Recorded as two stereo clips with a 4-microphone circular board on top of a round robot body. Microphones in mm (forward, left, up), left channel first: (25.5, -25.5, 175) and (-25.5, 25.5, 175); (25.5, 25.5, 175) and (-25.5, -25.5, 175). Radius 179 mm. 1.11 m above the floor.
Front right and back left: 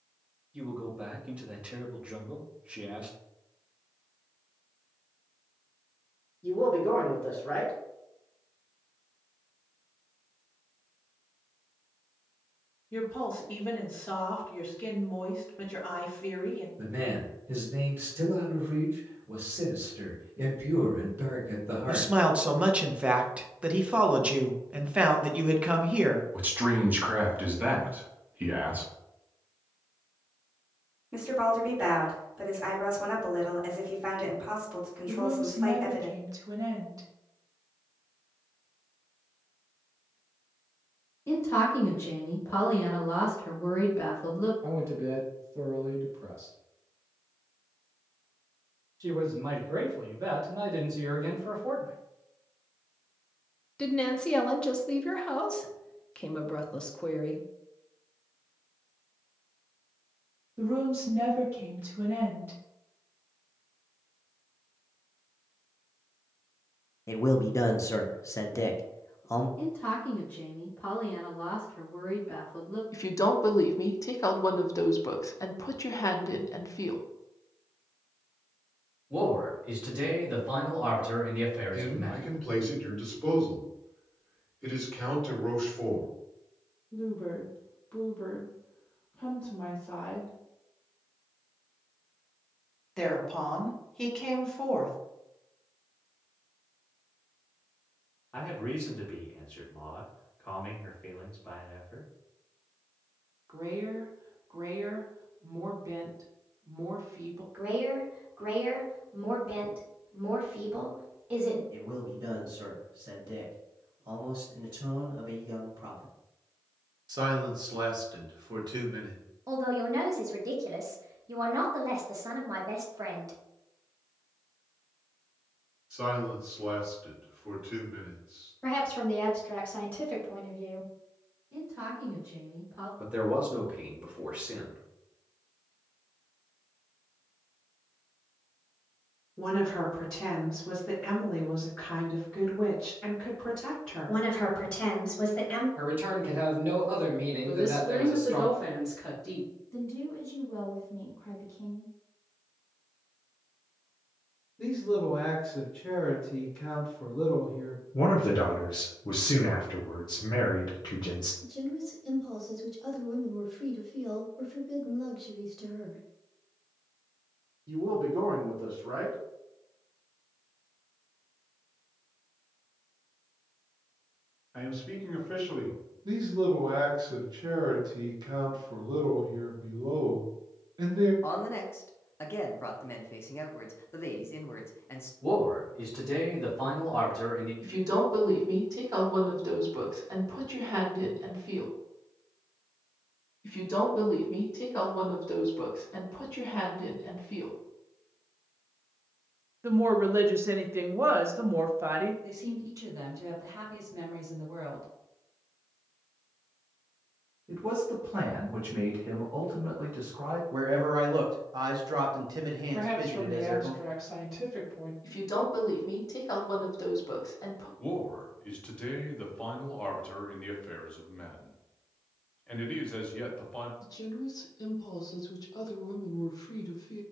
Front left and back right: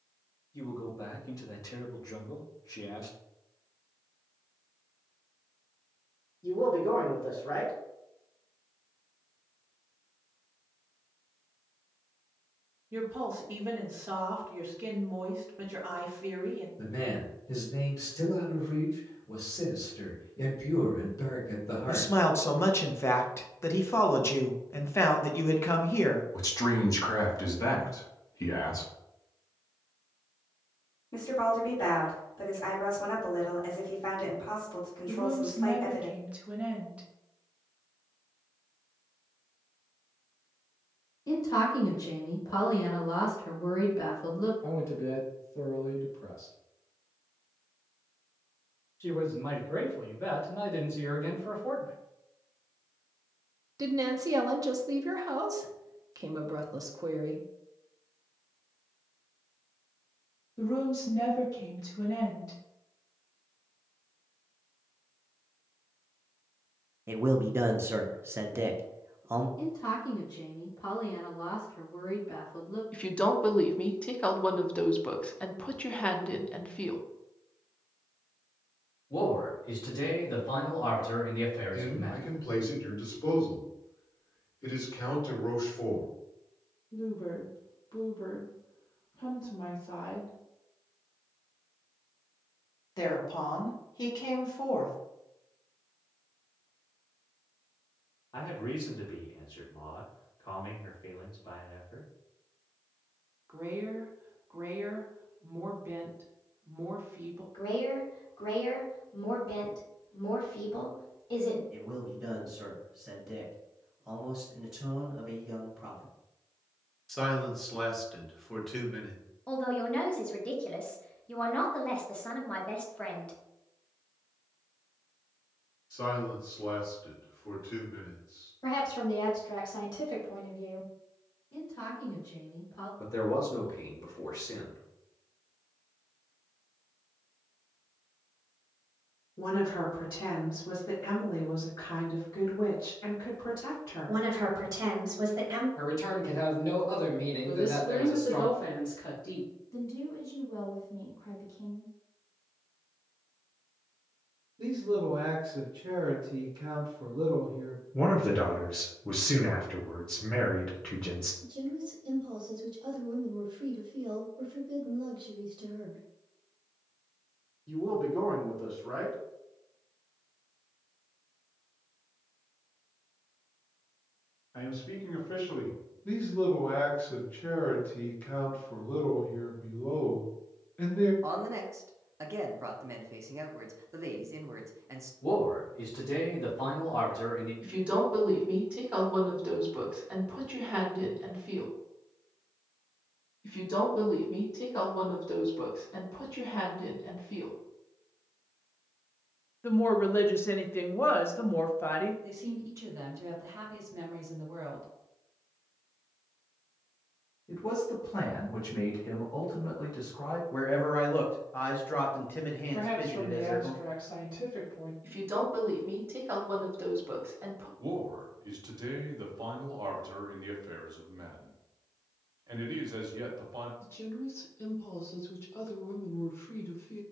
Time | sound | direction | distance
0.5 | a man speaking | 65° left | 1.1 m
6.4 | a man speaking | 20° left | 1.9 m
12.9 | a woman speaking | 95° right | 0.9 m
16.8 | a man speaking | 80° left | 1.4 m
21.9 | a man speaking | 70° left | 0.6 m
26.3 | a man speaking | 70° left | 0.9 m
31.1 | a woman speaking | 60° left | 1.8 m
35.1 | a woman speaking | 155° left | 1.0 m
41.3 | a woman speaking | 10° left | 1.0 m
44.6 | a man speaking | 90° left | 1.4 m
49.0 | a man speaking | 95° left | 1.1 m
53.8 | a woman speaking | 120° right | 0.6 m
60.6 | a woman speaking | 80° left | 1.6 m
67.1 | a man speaking | 85° right | 0.6 m
69.6 | a woman speaking | 20° left | 1.3 m
72.9 | a woman speaking | 25° right | 0.6 m
79.1 | a man speaking | 65° left | 1.7 m
81.7 | a man speaking | 40° left | 1.9 m
86.9 | a woman speaking | 25° left | 1.3 m
93.0 | a woman speaking | 35° left | 1.0 m
98.3 | a man speaking | 30° left | 1.4 m
103.5 | a woman speaking | 170° left | 0.9 m
107.5 | a woman speaking | 65° left | 1.6 m
111.7 | a man speaking | 140° left | 1.1 m
117.1 | a man speaking | 130° left | 1.0 m
119.5 | a man speaking | 115° left | 1.0 m
125.9 | a man speaking | 60° left | 1.7 m
128.6 | a woman speaking | 30° left | 1.5 m
131.5 | a woman speaking | 75° left | 1.4 m
133.0 | a man speaking | 65° left | 1.3 m
139.4 | a woman speaking | 35° left | 1.4 m
144.1 | a woman speaking | 105° right | 1.1 m
145.8 | a man speaking | 75° left | 1.6 m
147.4 | a woman speaking | 45° left | 1.3 m
149.7 | a woman speaking | 5° left | 1.2 m
154.6 | a man speaking | 115° right | 0.7 m
157.9 | a man speaking | 25° right | 0.6 m
161.4 | a woman speaking | 135° right | 0.8 m
167.7 | a man speaking | 135° left | 0.8 m
174.5 | a man speaking | 35° left | 1.5 m
176.1 | a man speaking | 110° left | 0.8 m
181.2 | a woman speaking | 95° right | 0.7 m
185.2 | a man speaking | 35° left | 1.4 m
187.6 | a woman speaking | 155° left | 1.1 m
193.4 | a woman speaking | 15° left | 1.0 m
199.6 | a woman speaking | 90° left | 0.6 m
202.2 | a woman speaking | straight behind | 0.9 m
207.5 | a man speaking | 75° left | 1.4 m
210.5 | a man speaking | 105° left | 0.6 m
212.7 | a woman speaking | 45° left | 1.3 m
215.0 | a woman speaking | 80° right | 0.8 m
217.8 | a man speaking | 120° right | 0.9 m
223.8 | a woman speaking | 10° right | 0.7 m